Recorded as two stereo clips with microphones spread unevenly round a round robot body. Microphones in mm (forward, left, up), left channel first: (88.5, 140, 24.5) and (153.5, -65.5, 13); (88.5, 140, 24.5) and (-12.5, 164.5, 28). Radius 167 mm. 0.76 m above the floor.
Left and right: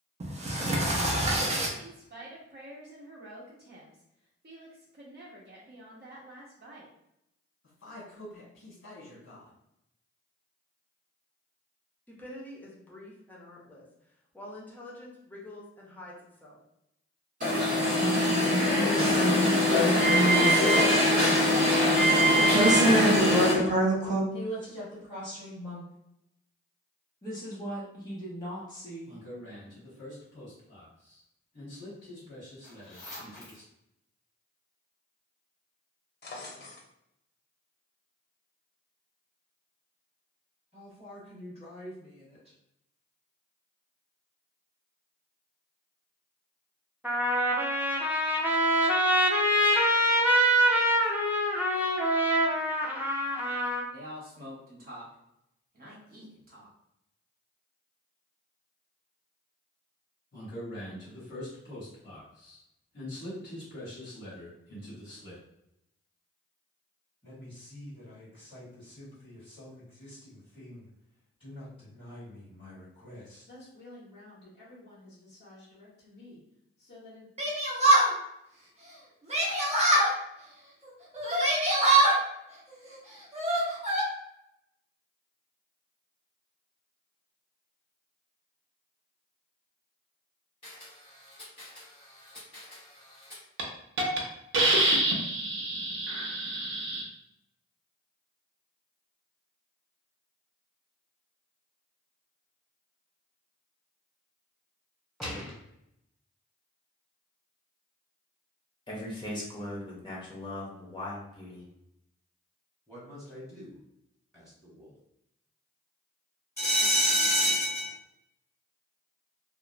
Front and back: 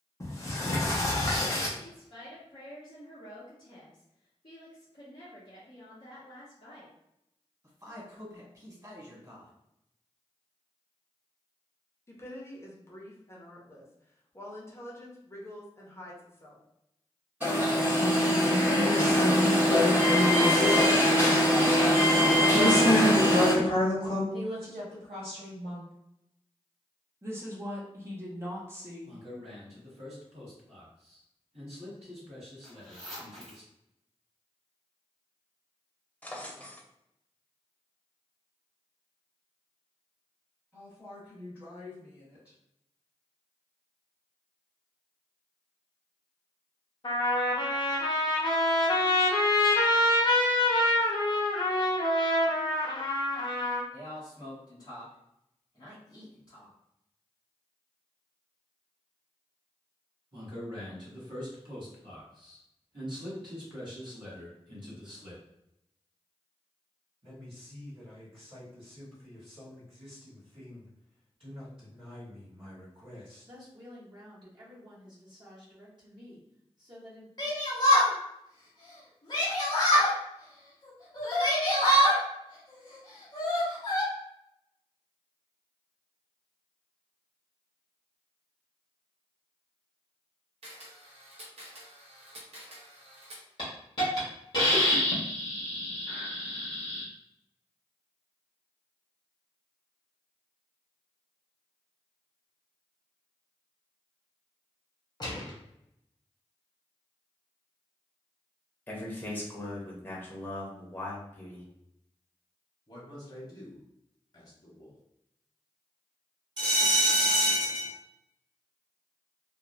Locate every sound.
0.2 s a sliding door: 45° right, 0.5 m
1.8 s a woman speaking: 40° right, 0.7 m
7.6 s a man speaking: 115° left, 1.5 m
12.1 s a woman speaking: 25° left, 0.8 m
17.4 s an alarm: 115° right, 1.0 m
22.5 s a woman speaking: 30° right, 1.0 m
24.3 s a woman speaking: straight behind, 1.5 m
27.2 s a woman speaking: 160° left, 0.6 m
29.1 s a man speaking: 170° left, 1.3 m
32.6 s a zipper: straight behind, 1.4 m
36.2 s a drawer: 65° left, 0.7 m
40.7 s a woman speaking: 115° right, 1.3 m
47.0 s a trumpet: 5° left, 0.6 m
53.9 s a man speaking: 55° right, 1.1 m
60.3 s a man speaking: 145° left, 1.5 m
67.2 s a man speaking: 175° left, 1.6 m
73.5 s a woman speaking: 135° left, 1.0 m
77.4 s a shout: 35° right, 0.7 m
90.6 s a camera shutter: straight behind, 0.6 m
93.6 s a hiss: 60° right, 0.5 m
105.2 s a gunshot: 10° left, 1.2 m
108.9 s a man speaking: 45° left, 0.8 m
112.9 s a man speaking: 15° left, 1.1 m
116.6 s a bell: 175° right, 1.4 m